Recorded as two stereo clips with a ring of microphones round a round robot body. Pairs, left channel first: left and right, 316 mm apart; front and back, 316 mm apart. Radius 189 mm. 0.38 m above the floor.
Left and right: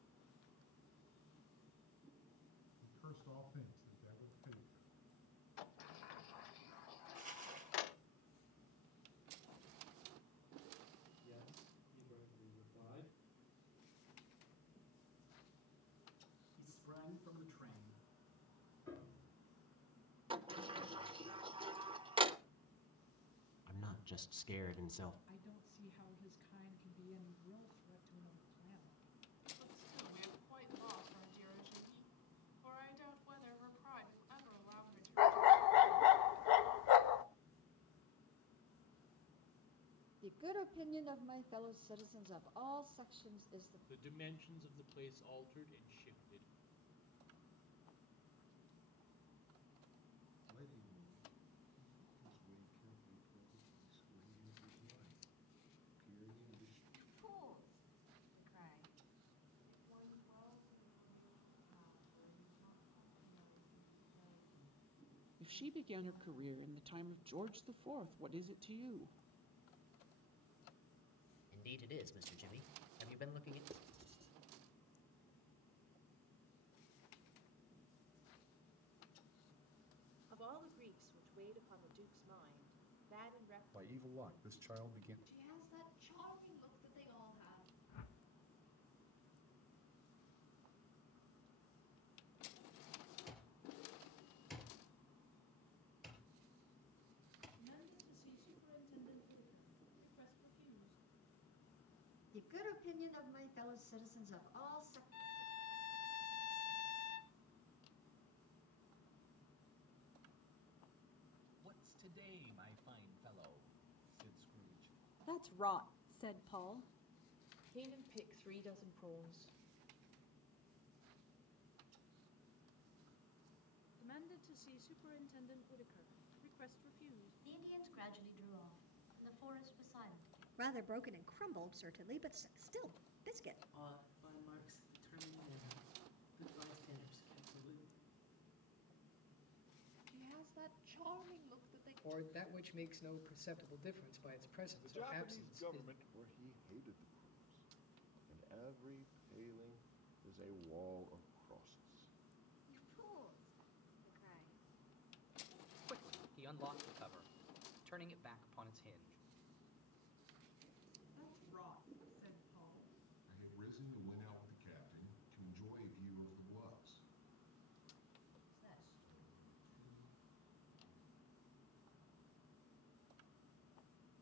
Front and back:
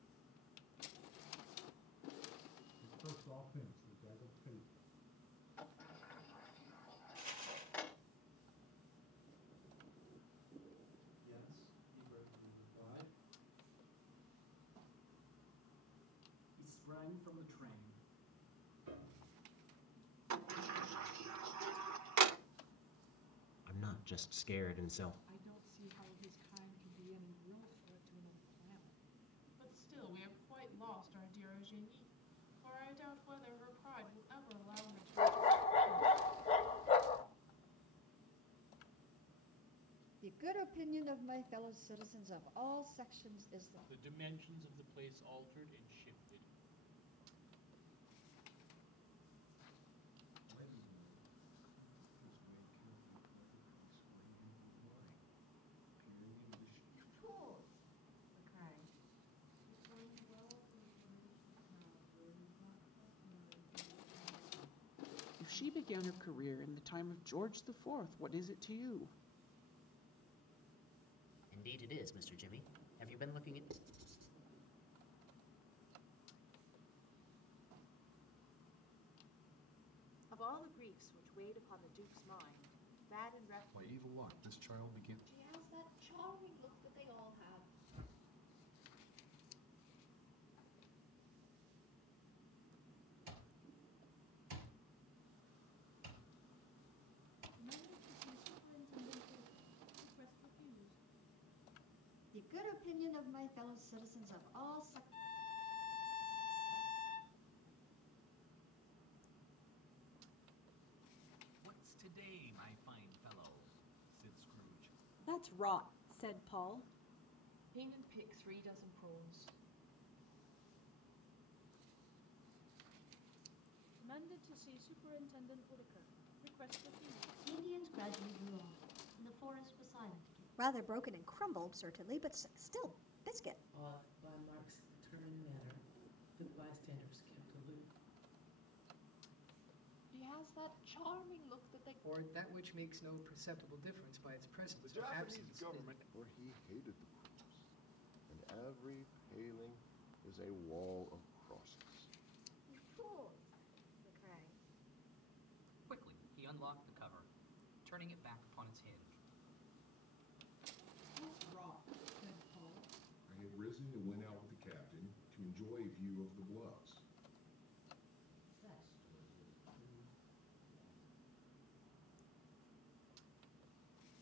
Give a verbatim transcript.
His first offense was right on tape. Yes, he verbally replied. He sprang from the train. I'm not just scared and self. I don't see how his kind can be any real threat to another planet. But still, we have quite lost our dear Eugenie, for I doubt whether her pride will ever allow her to return. The good opinion of my fellow citizens of all sections is that the dimensions of the place altered and shifted. If she began her career in the time of George the Fourth, what is it to you? Indeed it is, Mister Jimmy. Have you been looking at... Of all the griefs which weighed upon the Duke's mind, that and rep... By evil luck, this child began... She has that charming look that they all have. The good opinion of my fellow citizens of all sections. What's today, my fine fellow? Said Scrooge. That's rot, said Paul. Heenan picked three dozen prawns. Commanded to see Superintendent Whitaker. Request refused. The Indians gradually drew off, and the forest was silent again. Rather broken and crumbled, certainly, but still, biscuit. Awed by Mark's determined manner, the bystanders kept aloof. She has that charming look that they... Or that which makes no perceptible difference by its presence or absence. The Japanese government... For he hated the crews, and every paling is a wall of crosses. You fools, they cried. Quickly, he unlocked the cover, turning it back upon its hinge. That's rot, said Paul. I had risen and went out with the captain to enjoy a view of the bluffs.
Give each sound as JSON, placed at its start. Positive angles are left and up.
{"t": 2.8, "sound": "a man speaking", "azimuth_deg": 80, "distance_m": 4.0}
{"t": 5.6, "sound": "a sliding door", "azimuth_deg": 85, "distance_m": 0.6}
{"t": 7.2, "sound": "crumpling", "azimuth_deg": -135, "distance_m": 1.6}
{"t": 11.2, "sound": "a man speaking", "azimuth_deg": 155, "distance_m": 9.5}
{"t": 16.6, "sound": "a man speaking", "azimuth_deg": 135, "distance_m": 5.5}
{"t": 18.9, "sound": "a piano", "azimuth_deg": 170, "distance_m": 3.5}
{"t": 20.3, "sound": "a sliding door", "azimuth_deg": -160, "distance_m": 0.7}
{"t": 23.7, "sound": "a man speaking", "azimuth_deg": 25, "distance_m": 1.4}
{"t": 25.3, "sound": "a woman speaking", "azimuth_deg": 145, "distance_m": 2.5}
{"t": 29.6, "sound": "a woman speaking", "azimuth_deg": 90, "distance_m": 4.0}
{"t": 35.2, "sound": "a dog barking", "azimuth_deg": 70, "distance_m": 0.5}
{"t": 40.2, "sound": "a woman speaking", "azimuth_deg": -145, "distance_m": 1.0}
{"t": 43.9, "sound": "a man speaking", "azimuth_deg": 135, "distance_m": 1.9}
{"t": 50.5, "sound": "a man speaking", "azimuth_deg": 180, "distance_m": 6.0}
{"t": 56.9, "sound": "a woman speaking", "azimuth_deg": 100, "distance_m": 3.5}
{"t": 59.7, "sound": "a woman speaking", "azimuth_deg": 95, "distance_m": 5.0}
{"t": 65.4, "sound": "a woman speaking", "azimuth_deg": -55, "distance_m": 0.8}
{"t": 71.5, "sound": "a man speaking", "azimuth_deg": 45, "distance_m": 1.3}
{"t": 73.7, "sound": "writing", "azimuth_deg": -160, "distance_m": 1.7}
{"t": 80.3, "sound": "a woman speaking", "azimuth_deg": -50, "distance_m": 1.3}
{"t": 83.7, "sound": "a man speaking", "azimuth_deg": -170, "distance_m": 2.5}
{"t": 85.3, "sound": "a woman speaking", "azimuth_deg": 120, "distance_m": 8.0}
{"t": 87.9, "sound": "a whoosh", "azimuth_deg": 105, "distance_m": 1.0}
{"t": 93.3, "sound": "an alarm clock", "azimuth_deg": 180, "distance_m": 3.5}
{"t": 97.6, "sound": "a woman speaking", "azimuth_deg": 135, "distance_m": 9.0}
{"t": 102.3, "sound": "a woman speaking", "azimuth_deg": 145, "distance_m": 4.5}
{"t": 105.1, "sound": "a violin", "azimuth_deg": 70, "distance_m": 0.7}
{"t": 111.6, "sound": "a man speaking", "azimuth_deg": -165, "distance_m": 2.5}
{"t": 115.3, "sound": "a woman speaking", "azimuth_deg": 40, "distance_m": 0.8}
{"t": 117.7, "sound": "a woman speaking", "azimuth_deg": 175, "distance_m": 1.7}
{"t": 124.0, "sound": "a woman speaking", "azimuth_deg": 120, "distance_m": 1.1}
{"t": 127.4, "sound": "a woman speaking", "azimuth_deg": 90, "distance_m": 4.5}
{"t": 130.6, "sound": "a woman speaking", "azimuth_deg": -110, "distance_m": 0.9}
{"t": 133.7, "sound": "a woman speaking", "azimuth_deg": 110, "distance_m": 5.0}
{"t": 140.1, "sound": "a woman speaking", "azimuth_deg": -60, "distance_m": 1.0}
{"t": 142.0, "sound": "a man speaking", "azimuth_deg": 145, "distance_m": 2.5}
{"t": 144.8, "sound": "a man speaking", "azimuth_deg": 125, "distance_m": 1.4}
{"t": 146.1, "sound": "a man speaking", "azimuth_deg": -65, "distance_m": 0.8}
{"t": 152.7, "sound": "a woman speaking", "azimuth_deg": 100, "distance_m": 1.8}
{"t": 155.9, "sound": "a man speaking", "azimuth_deg": -175, "distance_m": 1.7}
{"t": 161.2, "sound": "a woman speaking", "azimuth_deg": 85, "distance_m": 5.5}
{"t": 163.3, "sound": "a man speaking", "azimuth_deg": 90, "distance_m": 5.0}
{"t": 168.5, "sound": "a man speaking", "azimuth_deg": 95, "distance_m": 6.5}